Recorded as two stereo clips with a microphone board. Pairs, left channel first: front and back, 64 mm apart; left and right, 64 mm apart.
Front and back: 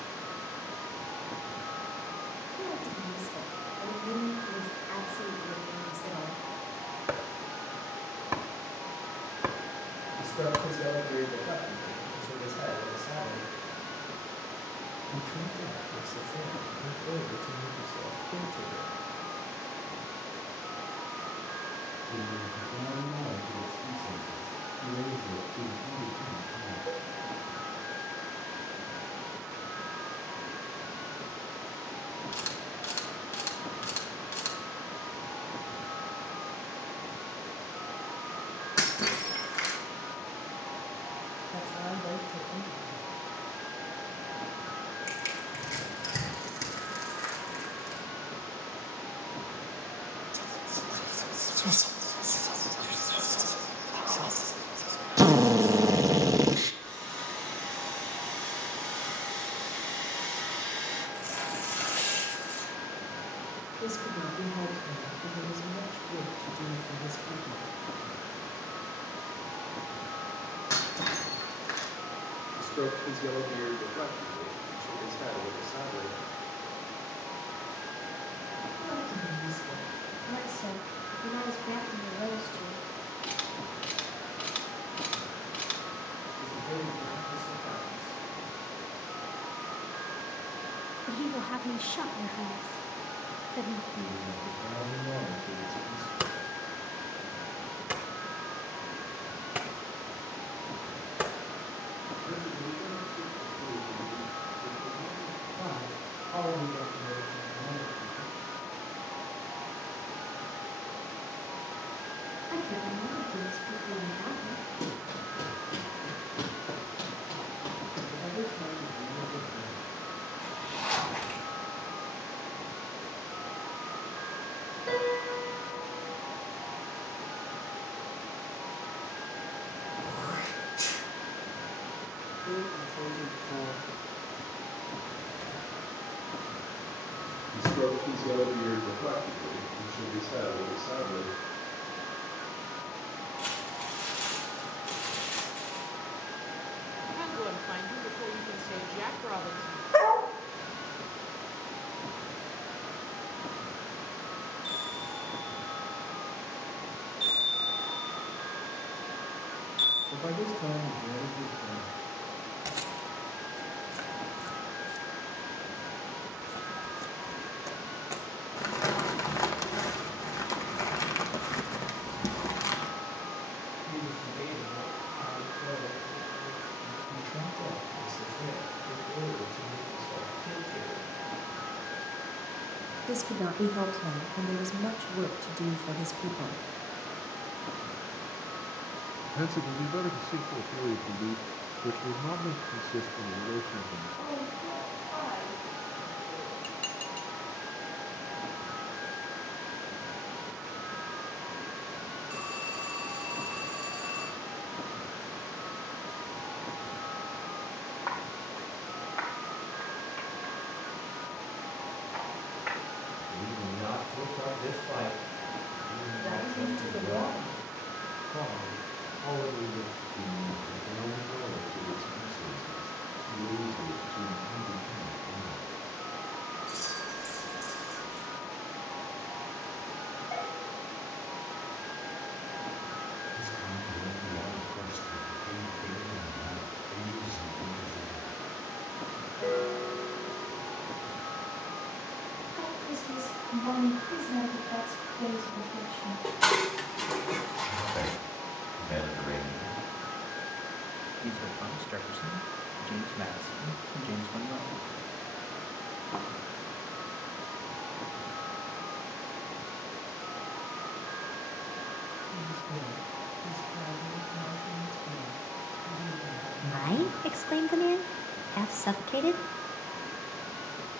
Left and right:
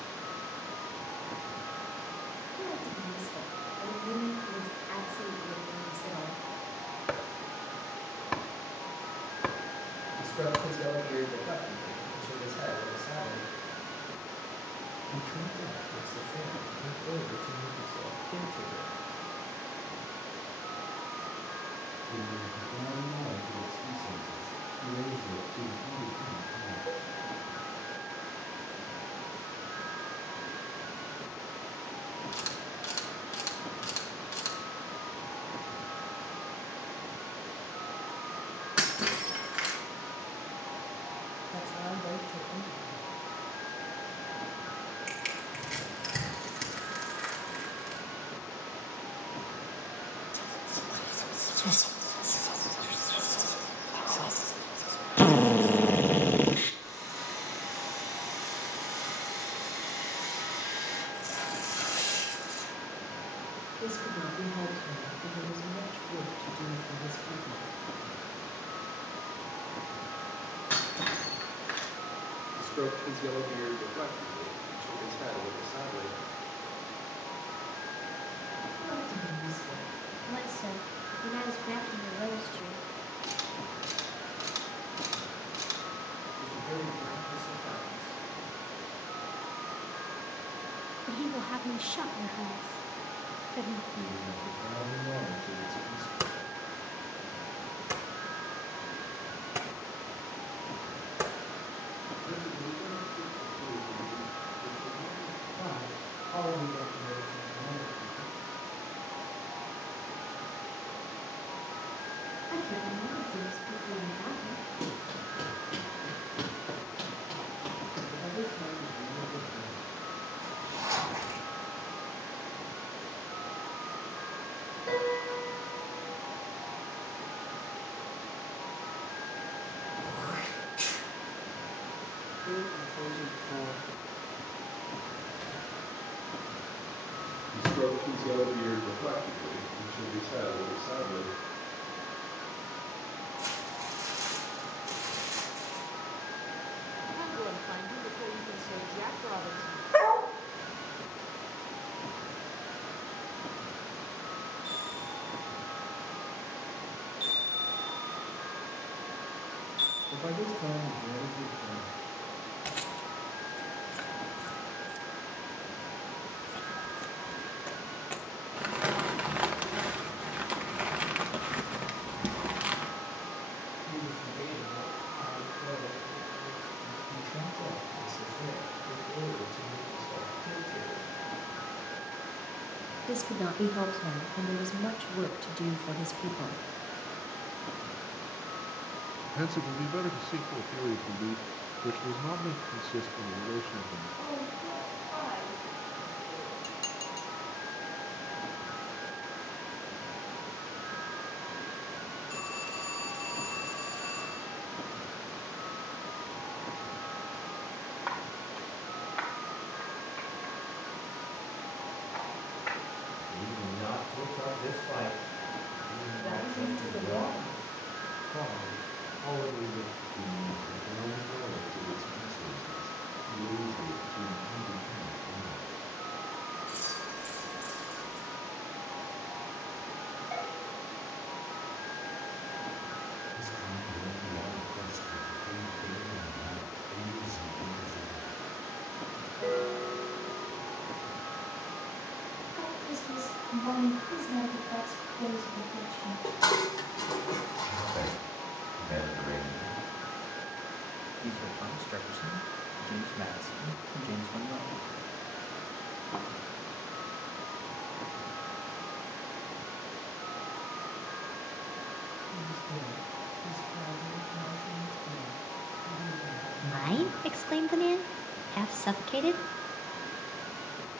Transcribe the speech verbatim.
Yeah, I believe so. Agreement is absolutely ruins it all. Discussions are a great topic, so let's have let's have it. We contact Safari in order to make itself into it. Quindi chiama che species erase in E D P now. That's why I'm going to take them with me. This could not be helped more, for there is much work to do for this people. He stroked his yellow beard reflectively and shook his head a little sadly. I like to be useful. Once, uh, when I was crafting a rose tree. It is the very blackness of darkness. But he will have me shot, your highness, said he. Quindi recuperiamo che species. Principal, we got six approved release, which was mine. Fine. Holiday decorations are not included. I can't remember things before they happen. But every plan is made with care. Big imposing tower. He stroked his yellow beard reflectively and shook his head a little sadly. I'll go and find him before you can say Jack Robinson. But by this time the damage was done. He was debating what pie would go with the choice of. He trumped up with Safair in order to make himself caretaker. This could not be helped now, and there was much work to do for his people. Hence it will be better to seek for a theory of belief which does not make it consist in the relation of the. Oh, good. Hi. Report. We do not take up this fight. We march us to welcome. Fine. Holiday Quindi recuperiamo che species erase in E D P now. This kind wrote the autocrats for decayed fable on a map ages and ages ago. Cut crystals combining prismatic effects with phase reflection. Perfect. Melanated. These were Thomas Jefferson, James Madison, and James Monroe. He was good. His fragile Martian's blood steadier than hot. Mine? Exclaimed the man, half suffocated.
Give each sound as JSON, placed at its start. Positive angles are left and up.
{"t": 2.6, "sound": "a woman speaking", "azimuth_deg": 45, "distance_m": 2.5}
{"t": 7.1, "sound": "chopping", "azimuth_deg": 160, "distance_m": 1.0}
{"t": 10.2, "sound": "a man speaking", "azimuth_deg": 15, "distance_m": 4.0}
{"t": 15.1, "sound": "a man speaking", "azimuth_deg": 35, "distance_m": 3.0}
{"t": 22.1, "sound": "a man speaking", "azimuth_deg": 105, "distance_m": 7.5}
{"t": 26.9, "sound": "a cowbell", "azimuth_deg": 40, "distance_m": 1.8}
{"t": 32.3, "sound": "a camera shutter", "azimuth_deg": 55, "distance_m": 1.4}
{"t": 38.8, "sound": "breaking glass", "azimuth_deg": -20, "distance_m": 3.0}
{"t": 41.5, "sound": "a man speaking", "azimuth_deg": 65, "distance_m": 4.0}
{"t": 45.1, "sound": "crushing", "azimuth_deg": 10, "distance_m": 2.5}
{"t": 50.3, "sound": "whispering", "azimuth_deg": 140, "distance_m": 0.5}
{"t": 55.2, "sound": "a drill", "azimuth_deg": 150, "distance_m": 0.6}
{"t": 56.8, "sound": "sawing", "azimuth_deg": 75, "distance_m": 4.5}
{"t": 61.1, "sound": "tearing paper", "azimuth_deg": 60, "distance_m": 1.6}
{"t": 63.8, "sound": "a woman speaking", "azimuth_deg": 20, "distance_m": 2.5}
{"t": 70.7, "sound": "breaking glass", "azimuth_deg": 35, "distance_m": 2.5}
{"t": 72.5, "sound": "a man speaking", "azimuth_deg": -30, "distance_m": 2.5}
{"t": 78.8, "sound": "a woman speaking", "azimuth_deg": -45, "distance_m": 5.0}
{"t": 80.3, "sound": "a woman speaking", "azimuth_deg": 15, "distance_m": 1.3}
{"t": 83.2, "sound": "a camera shutter", "azimuth_deg": -65, "distance_m": 1.5}
{"t": 86.4, "sound": "a man speaking", "azimuth_deg": -15, "distance_m": 5.0}
{"t": 91.1, "sound": "a woman speaking", "azimuth_deg": -35, "distance_m": 0.7}
{"t": 93.9, "sound": "a man speaking", "azimuth_deg": -10, "distance_m": 4.5}
{"t": 96.2, "sound": "hammering", "azimuth_deg": -115, "distance_m": 1.2}
{"t": 102.2, "sound": "a man speaking", "azimuth_deg": 105, "distance_m": 3.0}
{"t": 105.6, "sound": "a man speaking", "azimuth_deg": 115, "distance_m": 6.5}
{"t": 112.5, "sound": "a woman speaking", "azimuth_deg": 130, "distance_m": 4.0}
{"t": 114.8, "sound": "running footsteps", "azimuth_deg": -10, "distance_m": 5.5}
{"t": 118.1, "sound": "a man speaking", "azimuth_deg": 85, "distance_m": 7.0}
{"t": 120.4, "sound": "a zipper", "azimuth_deg": -60, "distance_m": 4.0}
{"t": 124.9, "sound": "a piano", "azimuth_deg": 80, "distance_m": 4.0}
{"t": 130.0, "sound": "throat clearing", "azimuth_deg": 20, "distance_m": 5.0}
{"t": 132.5, "sound": "a drawer", "azimuth_deg": 0, "distance_m": 0.7}
{"t": 137.5, "sound": "a man speaking", "azimuth_deg": 30, "distance_m": 6.5}
{"t": 143.4, "sound": "crumpling", "azimuth_deg": -55, "distance_m": 5.5}
{"t": 147.2, "sound": "a woman speaking", "azimuth_deg": -100, "distance_m": 1.0}
{"t": 149.9, "sound": "a dog barking", "azimuth_deg": 30, "distance_m": 1.9}
{"t": 154.6, "sound": "a chime", "azimuth_deg": 100, "distance_m": 7.0}
{"t": 160.1, "sound": "a man speaking", "azimuth_deg": -45, "distance_m": 1.6}
{"t": 162.7, "sound": "chewing", "azimuth_deg": 150, "distance_m": 1.1}
{"t": 168.6, "sound": "crumpling", "azimuth_deg": -20, "distance_m": 0.8}
{"t": 173.9, "sound": "a man speaking", "azimuth_deg": 120, "distance_m": 5.0}
{"t": 177.1, "sound": "a man speaking", "azimuth_deg": 75, "distance_m": 4.5}
{"t": 183.1, "sound": "a woman speaking", "azimuth_deg": 165, "distance_m": 0.9}
{"t": 189.3, "sound": "a man speaking", "azimuth_deg": -5, "distance_m": 0.5}
{"t": 194.2, "sound": "a woman speaking", "azimuth_deg": 25, "distance_m": 2.0}
{"t": 196.6, "sound": "dishes clattering", "azimuth_deg": 70, "distance_m": 0.6}
{"t": 202.3, "sound": "a phone ringing", "azimuth_deg": 120, "distance_m": 2.5}
{"t": 208.1, "sound": "footsteps", "azimuth_deg": -10, "distance_m": 2.0}
{"t": 213.2, "sound": "a man speaking", "azimuth_deg": 130, "distance_m": 4.0}
{"t": 216.2, "sound": "a woman speaking", "azimuth_deg": 100, "distance_m": 4.5}
{"t": 218.3, "sound": "a man speaking", "azimuth_deg": 40, "distance_m": 3.5}
{"t": 220.2, "sound": "a man speaking", "azimuth_deg": -55, "distance_m": 2.5}
{"t": 226.7, "sound": "keys jangling", "azimuth_deg": 40, "distance_m": 7.0}
{"t": 230.3, "sound": "a bell", "azimuth_deg": -5, "distance_m": 6.5}
{"t": 233.4, "sound": "a man speaking", "azimuth_deg": -50, "distance_m": 3.0}
{"t": 239.4, "sound": "a piano", "azimuth_deg": -30, "distance_m": 0.9}
{"t": 242.5, "sound": "a woman speaking", "azimuth_deg": 60, "distance_m": 6.5}
{"t": 246.2, "sound": "dishes clattering", "azimuth_deg": 85, "distance_m": 0.5}
{"t": 247.6, "sound": "a man speaking", "azimuth_deg": -50, "distance_m": 6.5}
{"t": 251.2, "sound": "a man speaking", "azimuth_deg": -125, "distance_m": 1.0}
{"t": 256.1, "sound": "a thud", "azimuth_deg": 60, "distance_m": 1.3}
{"t": 262.3, "sound": "a woman speaking", "azimuth_deg": 130, "distance_m": 3.5}
{"t": 266.6, "sound": "a woman speaking", "azimuth_deg": 25, "distance_m": 0.6}